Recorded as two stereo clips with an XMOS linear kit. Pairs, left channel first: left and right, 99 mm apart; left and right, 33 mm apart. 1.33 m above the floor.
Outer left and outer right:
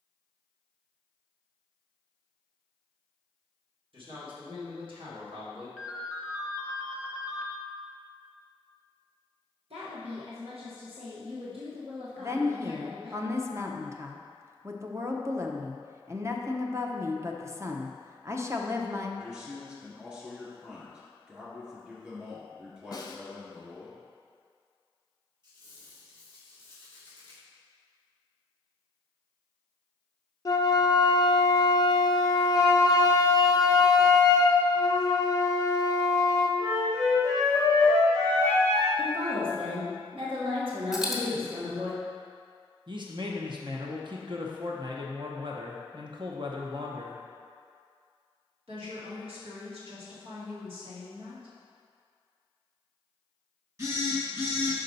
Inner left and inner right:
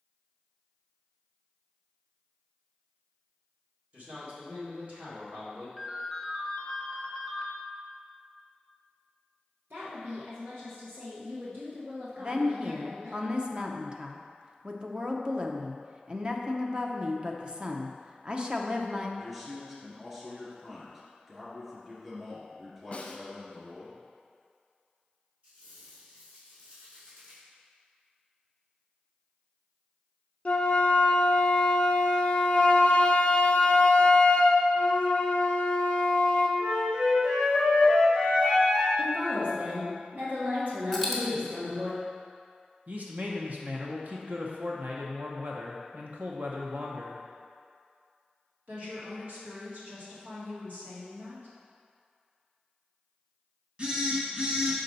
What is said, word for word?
Just now it's the wind in the tower, probably. That would be as much as to say you would do the will of God. Then here, on this mountaintop, with the world below me, and nothing above me but the sun, I shall live my... Your sins and also your crimes, God will forgive them all, replied Sodom and Gomorrah. Yeast made in this manner will keep good a fortnight in warm weather, and cold weather longer. Does your own experience justify you in saying that?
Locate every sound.
3.9 s a man speaking: 60° right (ahead or behind), 2 m
5.8 s a ringtone: 5° right (ahead or behind), 1.1 m
9.7 s a woman speaking: 85° right, 1.0 m
12.2 s a woman speaking: 30° right (ahead or behind), 0.6 m
19.2 s a man speaking: 15° right (ahead or behind), 2 m
22.9 s a snare drum: 35° left (ahead or behind), 0.6 m
25.4 s a squeak: 50° right (ahead or behind), 2 m
30.4 s a flute: 40° left (ahead or behind), 0.6 m
36.6 s a flute: 65° right (ahead or behind), 2 m
39.0 s a woman speaking: 65° right (ahead or behind), 1.5 m
40.9 s a dropped coin: 5° right (ahead or behind), 1.1 m
42.9 s a man speaking: 55° right (ahead or behind), 0.6 m
48.7 s a woman speaking: 65° right (ahead or behind), 2 m
53.8 s a phone buzzing: 35° right (ahead or behind), 1.7 m